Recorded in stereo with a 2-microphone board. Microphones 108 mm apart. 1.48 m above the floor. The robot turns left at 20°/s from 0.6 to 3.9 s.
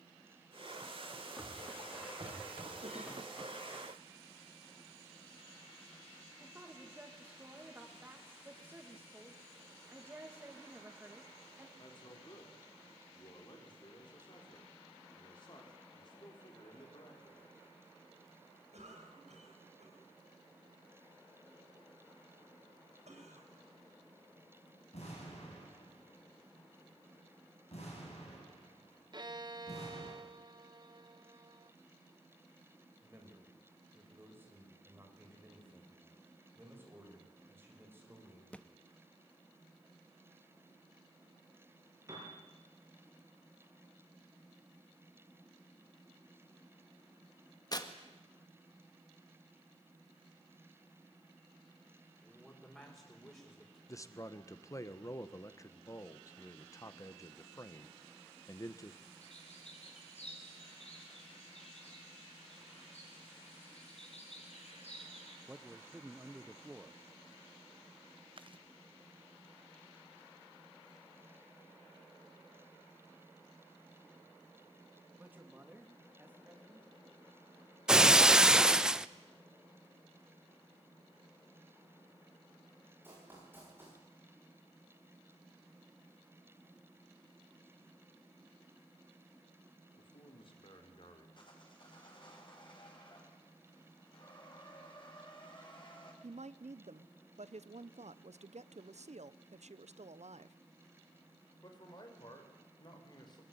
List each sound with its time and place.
1.4 s running footsteps: 35° right (ahead or behind), 6.5 m; by 2.7 s 70° right (ahead or behind), 5.5 m
2.8 s a cough: 80° right, 5 m; by 3.2 s 85° right, 5 m
6.4 s a woman speaking: 20° right (ahead or behind), 2 m
11.8 s a man speaking: 45° left (ahead or behind), 5.5 m
18.7 s a cough: 80° right, 9.5 m
24.9 s an explosion: 65° left (ahead or behind), 9.5 m
29.1 s a violin: 40° right (ahead or behind), 1.2 m
33.0 s a man speaking: 20° right (ahead or behind), 6 m
38.5 s a thud: 10° left (ahead or behind), 0.9 m
42.1 s a piano: 25° right (ahead or behind), 8 m
47.7 s tearing paper: 35° left (ahead or behind), 1.7 m
52.2 s a man speaking: 15° left (ahead or behind), 5 m
53.9 s a man speaking: 30° left (ahead or behind), 1.3 m
59.2 s a bird: 70° left (ahead or behind), 6 m
65.5 s a man speaking: 10° right (ahead or behind), 0.8 m
68.4 s chewing: 50° right (ahead or behind), 0.9 m
75.2 s a man speaking: 15° right (ahead or behind), 2.5 m
77.9 s breaking glass: 5° right (ahead or behind), 0.6 m
83.0 s running footsteps: 20° right (ahead or behind), 9.5 m
90.0 s a man speaking: 50° left (ahead or behind), 3.5 m
91.4 s sawing: 45° left (ahead or behind), 6 m
96.2 s a woman speaking: 85° right, 0.7 m
101.6 s a man speaking: 40° left (ahead or behind), 5 m